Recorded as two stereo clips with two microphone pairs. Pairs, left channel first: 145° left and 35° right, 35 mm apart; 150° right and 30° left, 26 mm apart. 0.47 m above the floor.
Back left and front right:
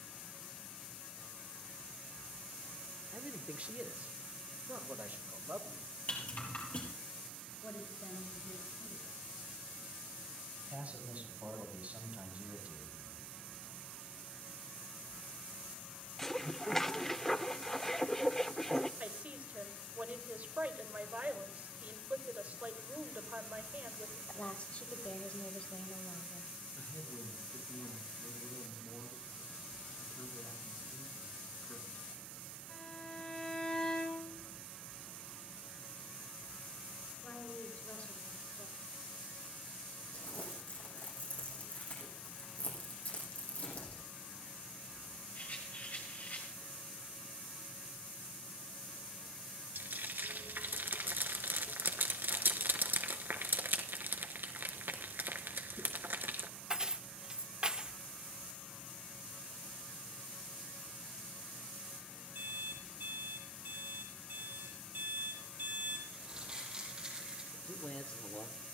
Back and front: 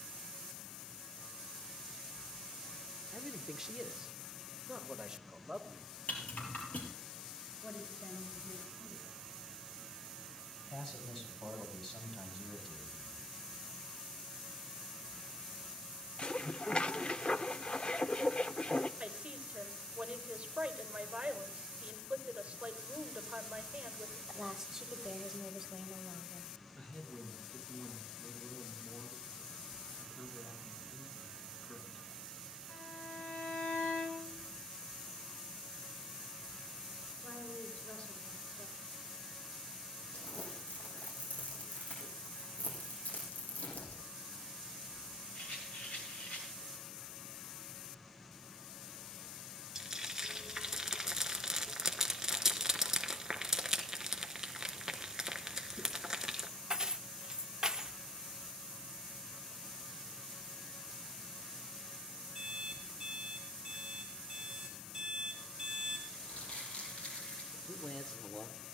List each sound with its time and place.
3.1 s a man speaking: 35° right, 0.9 m
6.1 s a rattle: 165° right, 4 m
7.6 s a woman speaking: 165° left, 6 m
10.7 s a man speaking: 80° right, 4 m
16.2 s dishes clattering: 145° right, 0.5 m
19.0 s a woman speaking: straight ahead, 1.6 m
24.3 s a woman speaking: 105° left, 1.9 m
26.8 s a man speaking: 160° left, 4.5 m
32.7 s a violin: 150° right, 7.5 m
37.2 s a woman speaking: straight behind, 2.5 m
40.1 s crumpling: 170° right, 6.5 m
45.4 s a rattle: 175° right, 6.5 m
49.8 s frying: 45° right, 1.0 m
56.7 s keys jangling: 5° left, 0.6 m
62.4 s an alarm clock: 55° right, 5.5 m
66.1 s crumpling: 105° right, 6.5 m
67.5 s a man speaking: 165° left, 1.0 m